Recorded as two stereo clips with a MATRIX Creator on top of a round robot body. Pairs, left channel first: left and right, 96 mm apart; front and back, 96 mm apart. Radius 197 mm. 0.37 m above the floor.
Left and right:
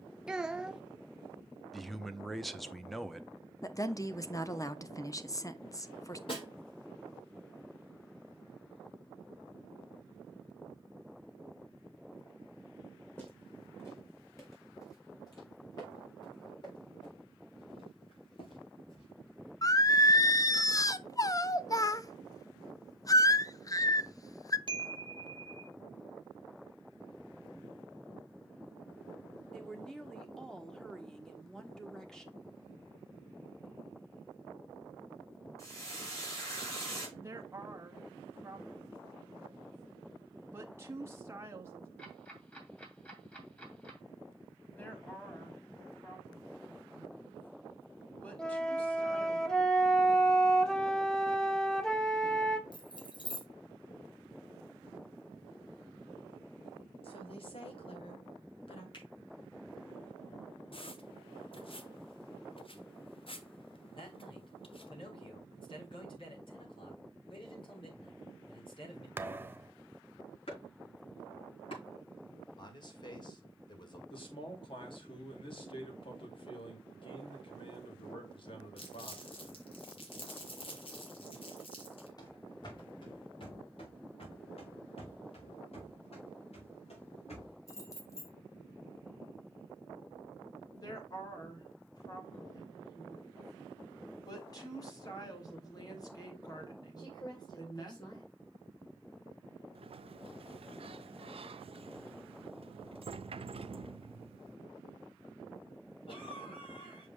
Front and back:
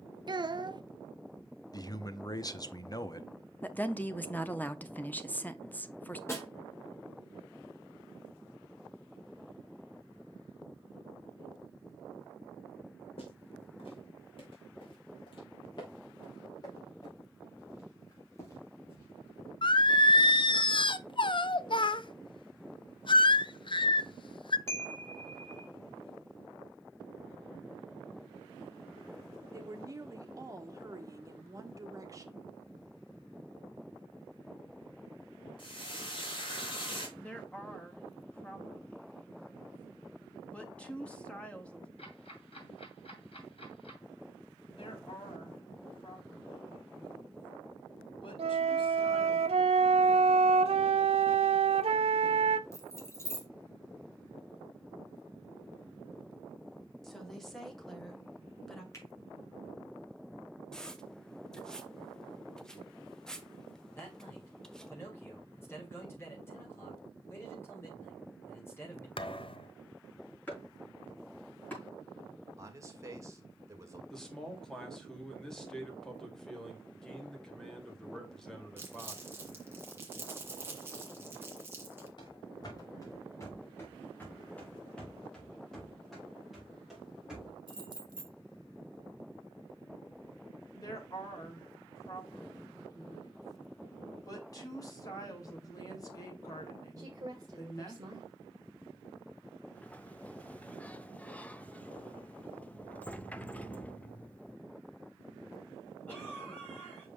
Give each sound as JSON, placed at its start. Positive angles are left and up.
{"t": 0.3, "sound": "a child speaking", "azimuth_deg": -170, "distance_m": 1.0}
{"t": 1.7, "sound": "a man speaking", "azimuth_deg": 0, "distance_m": 1.1}
{"t": 3.6, "sound": "a woman speaking", "azimuth_deg": 60, "distance_m": 1.0}
{"t": 6.3, "sound": "a snare drum", "azimuth_deg": 65, "distance_m": 4.0}
{"t": 13.2, "sound": "footsteps", "azimuth_deg": 20, "distance_m": 3.0}
{"t": 19.6, "sound": "singing", "azimuth_deg": 35, "distance_m": 0.5}
{"t": 24.7, "sound": "a chime", "azimuth_deg": -60, "distance_m": 1.4}
{"t": 29.5, "sound": "a woman speaking", "azimuth_deg": 170, "distance_m": 1.6}
{"t": 35.6, "sound": "frying", "azimuth_deg": 35, "distance_m": 3.5}
{"t": 37.2, "sound": "a woman speaking", "azimuth_deg": -65, "distance_m": 1.3}
{"t": 42.0, "sound": "ticking", "azimuth_deg": 15, "distance_m": 3.0}
{"t": 44.7, "sound": "a woman speaking", "azimuth_deg": 20, "distance_m": 3.5}
{"t": 48.4, "sound": "a flute", "azimuth_deg": 170, "distance_m": 0.6}
{"t": 52.7, "sound": "keys jangling", "azimuth_deg": 60, "distance_m": 1.7}
{"t": 57.0, "sound": "a woman speaking", "azimuth_deg": 85, "distance_m": 3.0}
{"t": 58.9, "sound": "a finger snap", "azimuth_deg": 60, "distance_m": 4.0}
{"t": 60.7, "sound": "a squeak", "azimuth_deg": 85, "distance_m": 1.2}
{"t": 64.0, "sound": "a man speaking", "azimuth_deg": 65, "distance_m": 5.0}
{"t": 69.2, "sound": "a thud", "azimuth_deg": -20, "distance_m": 0.7}
{"t": 70.5, "sound": "chopping", "azimuth_deg": 75, "distance_m": 5.0}
{"t": 72.6, "sound": "a man speaking", "azimuth_deg": 125, "distance_m": 1.9}
{"t": 74.1, "sound": "a man speaking", "azimuth_deg": 85, "distance_m": 3.0}
{"t": 78.8, "sound": "crumpling", "azimuth_deg": 115, "distance_m": 2.5}
{"t": 82.2, "sound": "running footsteps", "azimuth_deg": 40, "distance_m": 2.0}
{"t": 87.7, "sound": "keys jangling", "azimuth_deg": 145, "distance_m": 2.0}
{"t": 90.7, "sound": "a woman speaking", "azimuth_deg": 45, "distance_m": 2.5}
{"t": 97.0, "sound": "a woman speaking", "azimuth_deg": 130, "distance_m": 2.0}
{"t": 99.8, "sound": "a sliding door", "azimuth_deg": -75, "distance_m": 0.6}
{"t": 106.1, "sound": "a cough", "azimuth_deg": 70, "distance_m": 3.5}